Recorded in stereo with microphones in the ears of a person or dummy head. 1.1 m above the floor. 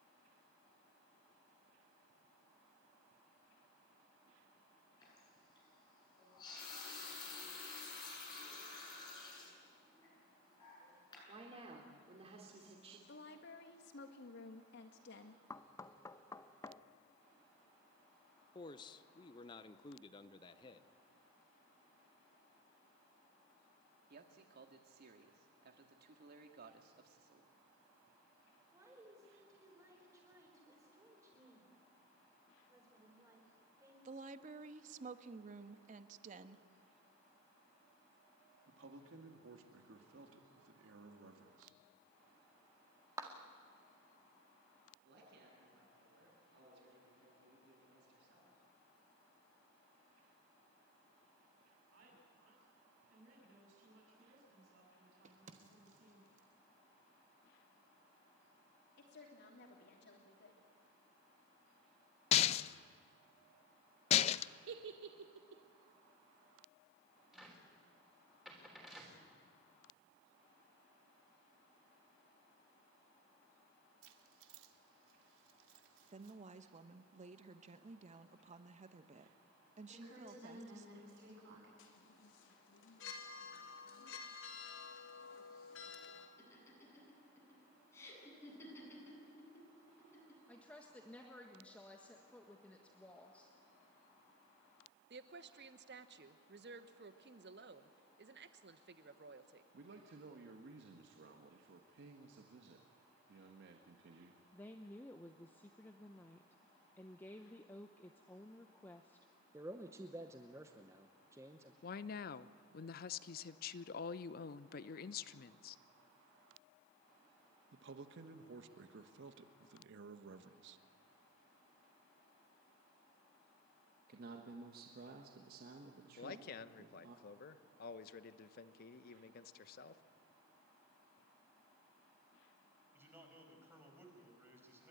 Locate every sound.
5.0 s a running tap: 25° left (ahead or behind), 9 m
11.3 s a woman speaking: 35° right (ahead or behind), 2.5 m
13.1 s a woman speaking: 55° left (ahead or behind), 1.6 m
15.5 s knocking: 15° left (ahead or behind), 0.7 m
18.6 s a man speaking: 20° left (ahead or behind), 0.7 m
24.1 s a man speaking: 55° right (ahead or behind), 1.7 m
28.7 s a woman speaking: 20° right (ahead or behind), 4 m
34.0 s a woman speaking: 40° right (ahead or behind), 1.1 m
38.7 s a man speaking: 75° right (ahead or behind), 2 m
43.2 s a clap: 20° right (ahead or behind), 1.9 m
45.0 s a man speaking: 65° right (ahead or behind), 9.5 m
51.9 s a woman speaking: 75° right (ahead or behind), 7 m
55.2 s a crack: 40° right (ahead or behind), 1.1 m
59.0 s a woman speaking: 55° left (ahead or behind), 3 m
62.3 s a rattle: 40° left (ahead or behind), 0.6 m
64.7 s a giggle: 70° right (ahead or behind), 1.8 m
67.3 s a cupboard door: 5° right (ahead or behind), 3.5 m
74.0 s keys jangling: 75° right (ahead or behind), 1.7 m
76.1 s a woman speaking: 35° right (ahead or behind), 1.0 m
79.9 s a woman speaking: 65° right (ahead or behind), 9 m
81.8 s a chime: 60° left (ahead or behind), 1.7 m
86.4 s laughter: 15° left (ahead or behind), 10 m
90.5 s a woman speaking: 10° left (ahead or behind), 1.5 m
95.1 s a woman speaking: 55° right (ahead or behind), 1.0 m
99.7 s a man speaking: 60° right (ahead or behind), 1.3 m
104.5 s a woman speaking: 5° left (ahead or behind), 0.6 m
109.5 s a man speaking: 15° right (ahead or behind), 0.8 m
111.8 s a woman speaking: 50° left (ahead or behind), 0.6 m
117.7 s a man speaking: 60° right (ahead or behind), 1.2 m
124.1 s a man speaking: 55° right (ahead or behind), 1.5 m
126.2 s a man speaking: 50° left (ahead or behind), 0.9 m
132.9 s a man speaking: 15° right (ahead or behind), 5 m